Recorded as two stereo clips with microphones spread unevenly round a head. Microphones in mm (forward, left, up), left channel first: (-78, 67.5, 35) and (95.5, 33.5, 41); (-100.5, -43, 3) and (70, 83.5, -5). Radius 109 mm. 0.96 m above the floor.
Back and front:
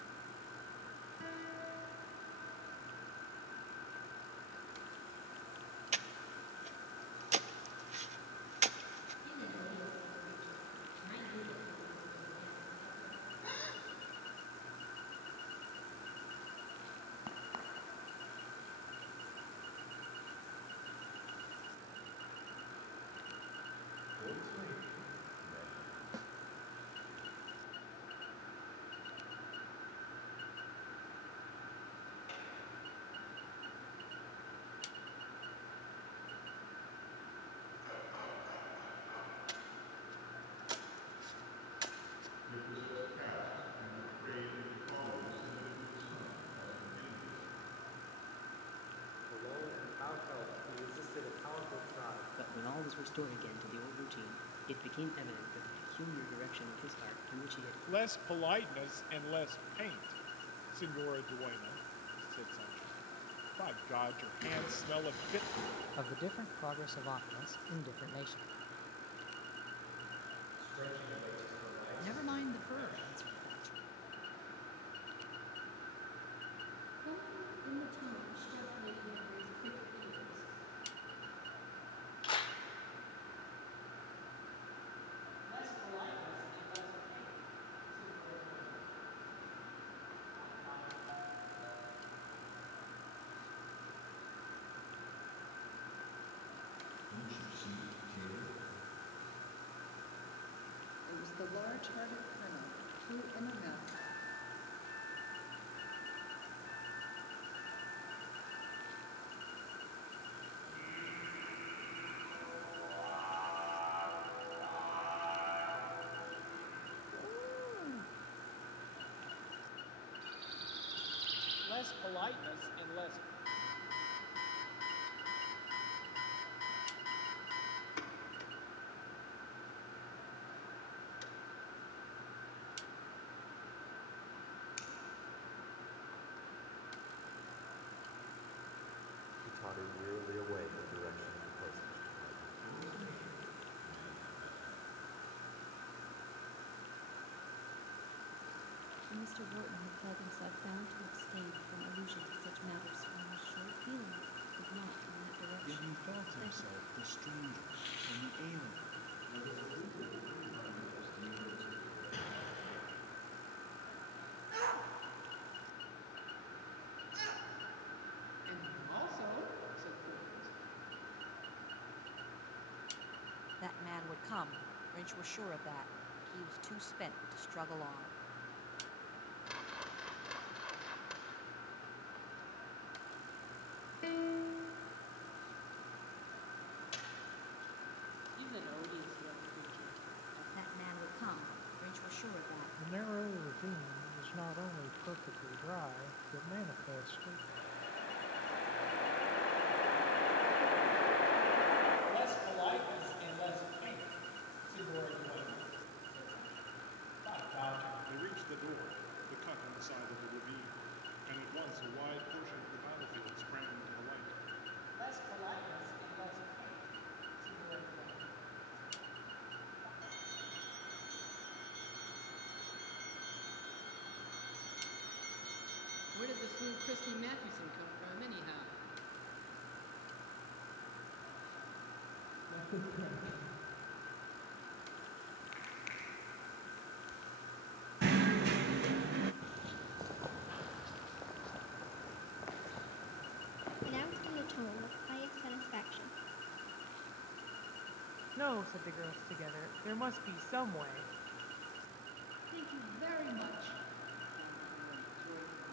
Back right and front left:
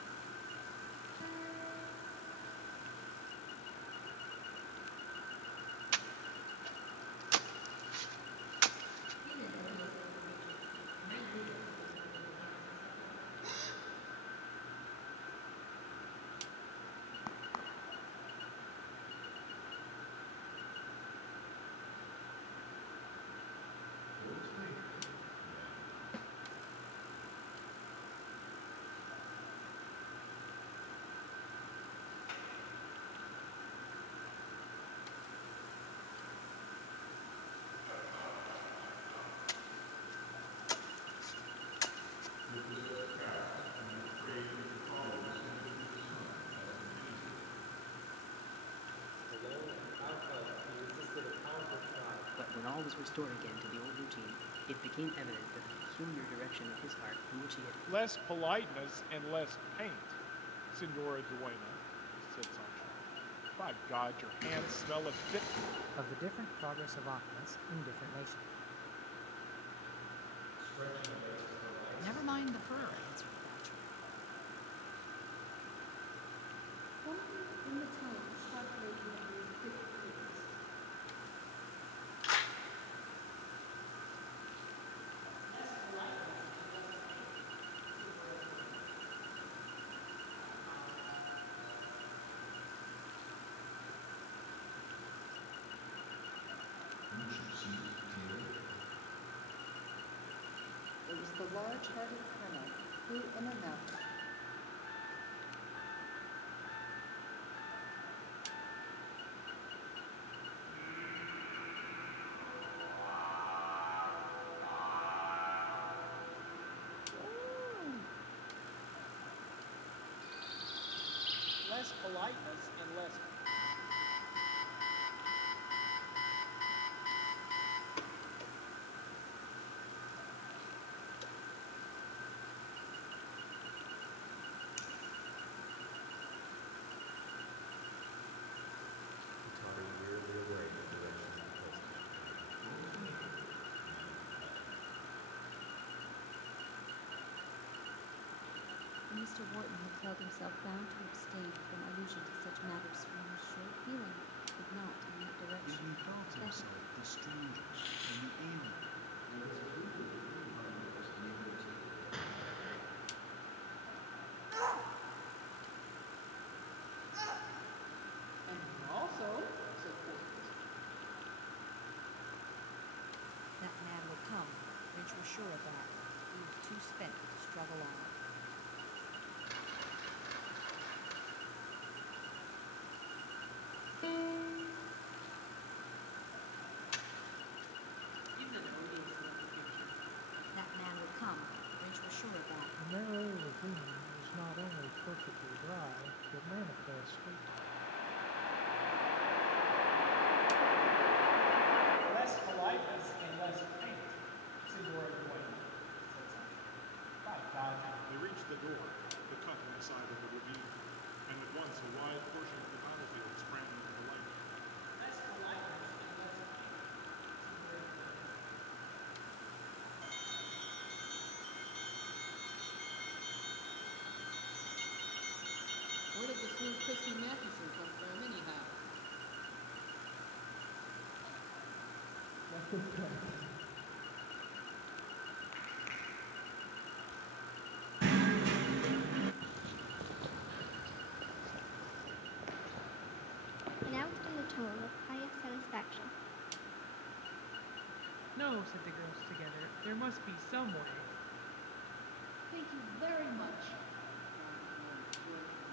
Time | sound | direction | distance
1.2 | a guitar | 35° right | 2.5 m
5.9 | breathing | 40° left | 0.7 m
9.2 | a woman speaking | 160° left | 9.5 m
13.4 | a gasp | 90° left | 1.4 m
17.3 | a crack | 75° right | 1.5 m
24.2 | a man speaking | 60° left | 5.5 m
26.1 | a snare drum | 60° right | 0.6 m
32.3 | a clap | 130° right | 4 m
37.8 | a dog barking | 100° left | 6.5 m
39.5 | breathing | 75° right | 0.6 m
42.5 | a man speaking | straight ahead | 8.5 m
49.3 | a man speaking | 95° left | 3.5 m
52.4 | a man speaking | 125° left | 1.4 m
57.9 | a man speaking | 130° left | 0.6 m
64.4 | crumpling | straight behind | 5.5 m
66.0 | a man speaking | 110° left | 0.5 m
70.6 | a man speaking | straight ahead | 4 m
72.0 | a woman speaking | 160° right | 0.7 m
77.0 | a woman speaking | 40° right | 2.5 m
82.2 | a clap | 135° right | 1.1 m
85.5 | a man speaking | 55° left | 9.5 m
91.1 | a doorbell | 30° left | 3.5 m
97.1 | a man speaking | straight behind | 6.5 m
101.1 | a woman speaking | 140° left | 2 m
103.9 | a chime | 150° left | 5.5 m
110.7 | singing | 35° left | 6.5 m
117.1 | a cat meowing | 115° left | 0.7 m
120.2 | a bird | 50° right | 5 m
121.7 | a man speaking | 105° left | 1.4 m
123.5 | an alarm clock | 165° left | 1.5 m
128.0 | a pop | 155° left | 1.6 m
134.8 | scissors | 140° left | 2.5 m
139.4 | a man speaking | 65° left | 3 m
142.6 | a man speaking | 25° right | 5.5 m
149.1 | a woman speaking | 70° right | 1.1 m
155.6 | a man speaking | 35° left | 1.2 m
157.7 | a hiss | 165° right | 1.5 m
159.3 | a man speaking | 170° right | 9.5 m
162.1 | an explosion | 125° left | 3.5 m
164.5 | a shout | 35° right | 1.7 m
168.5 | a woman speaking | 30° right | 2.5 m
173.6 | a woman speaking | 80° left | 0.8 m
179.5 | a whoosh | 75° left | 2.5 m
184.0 | a piano | 150° left | 1.5 m
186.9 | breathing | 125° right | 1.6 m
188.4 | a woman speaking | 50° left | 2.5 m
190.6 | a woman speaking | 170° right | 1.4 m
192.8 | a man speaking | 90° left | 1.0 m
197.5 | a whoosh | 150° right | 3.5 m
202.1 | a man speaking | 115° left | 6.5 m
208.1 | a man speaking | 5° left | 1.9 m
214.9 | a man speaking | 60° left | 6 m
220.0 | a bell | 60° right | 1.4 m
226.1 | a man speaking | 30° right | 1.8 m
232.5 | a crack | 140° left | 5 m
238.0 | knocking | straight ahead | 0.5 m
239.4 | footsteps | 25° left | 1.5 m
243.9 | a woman speaking | 130° left | 1.1 m
248.4 | a woman speaking | 65° left | 0.9 m
252.5 | a woman speaking | 5° right | 2.5 m